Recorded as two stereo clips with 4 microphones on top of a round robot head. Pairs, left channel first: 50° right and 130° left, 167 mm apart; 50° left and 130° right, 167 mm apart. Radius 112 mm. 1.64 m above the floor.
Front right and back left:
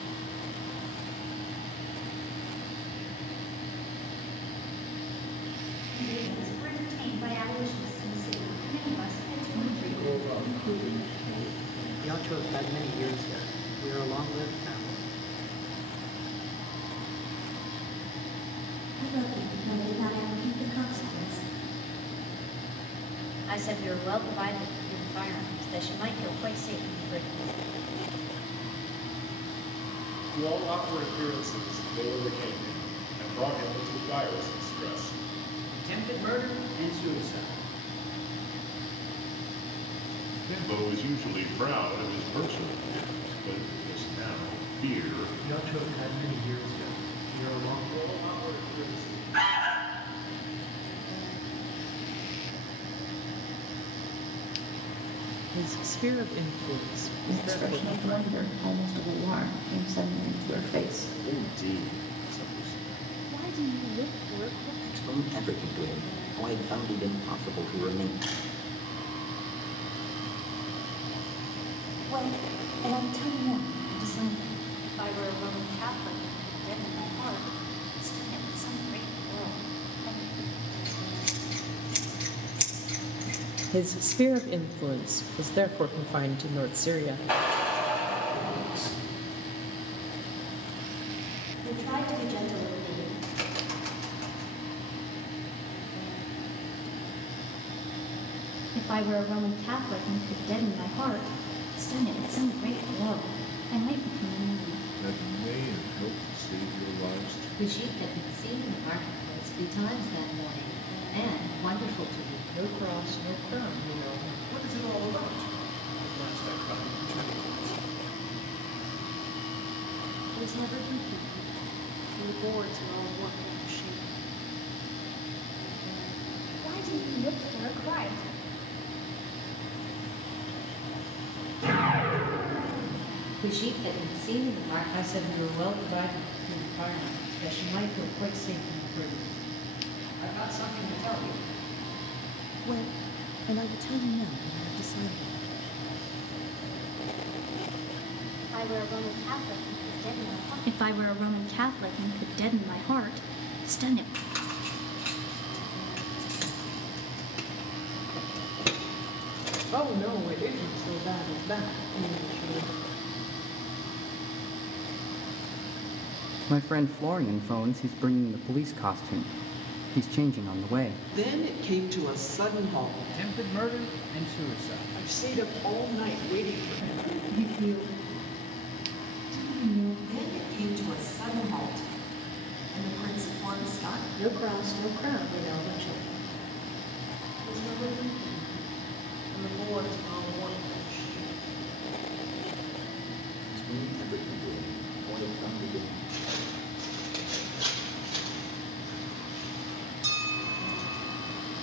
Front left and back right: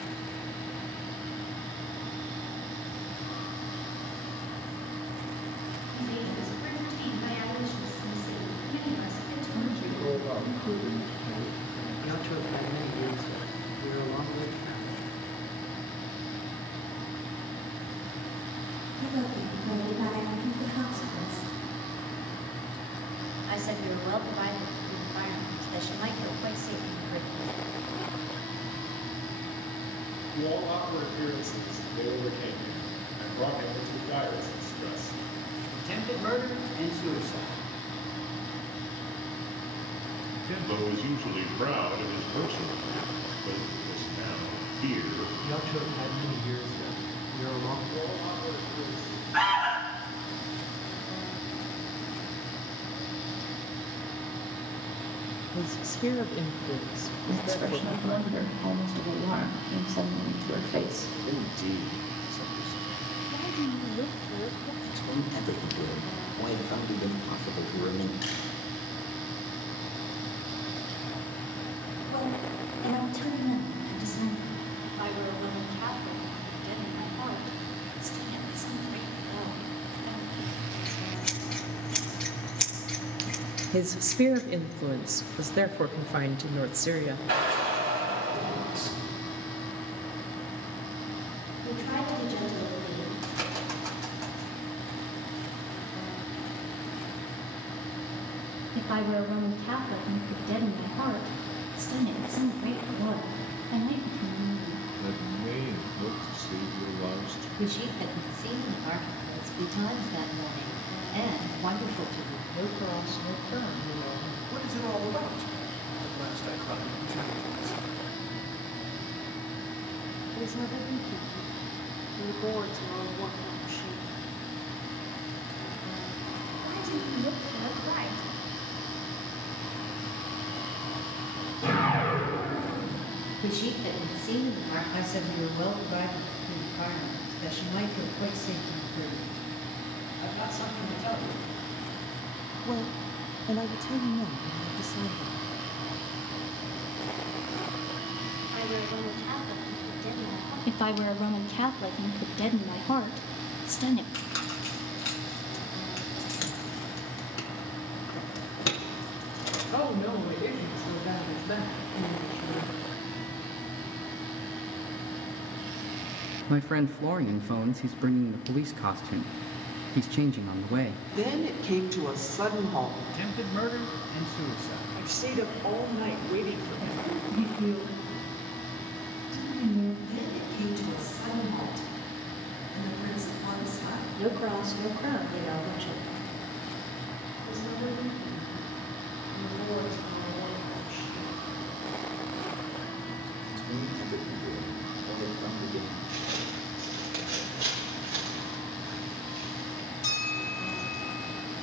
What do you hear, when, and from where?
5.9 s a woman speaking: 55° left, 6 m
9.5 s a woman speaking: 140° left, 2.5 m
12.0 s a man speaking: 40° left, 1.6 m
19.0 s a woman speaking: straight behind, 7 m
23.5 s a woman speaking: 145° right, 3 m
30.4 s a man speaking: 40° left, 3.5 m
35.7 s a man speaking: 140° left, 5 m
40.5 s a man speaking: 175° right, 4 m
45.4 s a man speaking: 135° left, 5 m
47.9 s a man speaking: 110° left, 2.5 m
49.3 s an alarm: 145° left, 3 m
55.5 s a woman speaking: 115° left, 0.6 m
57.3 s a woman speaking: 175° left, 1.2 m
61.2 s a man speaking: 105° right, 1.5 m
63.3 s a woman speaking: 90° left, 0.6 m
64.8 s a man speaking: 55° left, 1.4 m
68.2 s a camera shutter: 55° left, 7 m
72.1 s a woman speaking: 55° left, 3.5 m
74.8 s a woman speaking: 135° right, 4 m
80.3 s scissors: 125° left, 1.0 m
83.7 s a woman speaking: 170° right, 0.6 m
87.3 s a drill: 150° right, 4 m
91.6 s a woman speaking: 75° left, 5.5 m
93.2 s a bird: 160° left, 3 m
98.8 s a woman speaking: 145° right, 1.3 m
105.0 s a man speaking: 85° right, 0.7 m
107.6 s a woman speaking: 80° right, 1.7 m
112.5 s a woman speaking: 90° left, 2 m
114.5 s a man speaking: 165° left, 4 m
120.3 s a woman speaking: 120° left, 1.7 m
126.6 s a woman speaking: 120° right, 4 m
131.6 s a whoosh: 105° left, 1.5 m
133.4 s a woman speaking: 80° left, 6.5 m
134.9 s a woman speaking: 85° left, 4 m
140.2 s a man speaking: 100° left, 5.5 m
142.7 s a woman speaking: 20° right, 0.6 m
148.4 s a woman speaking: 155° right, 3.5 m
150.7 s a woman speaking: 105° left, 0.6 m
154.1 s a squeak: 55° left, 0.9 m
159.7 s a woman speaking: 60° left, 1.4 m
166.5 s a man speaking: 155° right, 0.6 m
171.1 s a woman speaking: 155° left, 1.6 m
173.0 s a man speaking: 25° left, 0.7 m
174.9 s a woman speaking: 100° right, 1.9 m
176.8 s a woman speaking: 155° left, 2.5 m
180.0 s a woman speaking: 55° left, 6.5 m
184.2 s a woman speaking: 175° left, 2 m
187.4 s a woman speaking: 65° left, 7 m
193.4 s a man speaking: 165° right, 6.5 m
196.1 s footsteps: 160° right, 6 m; by 199.9 s 170° left, 7 m
200.0 s a bell: 85° left, 3 m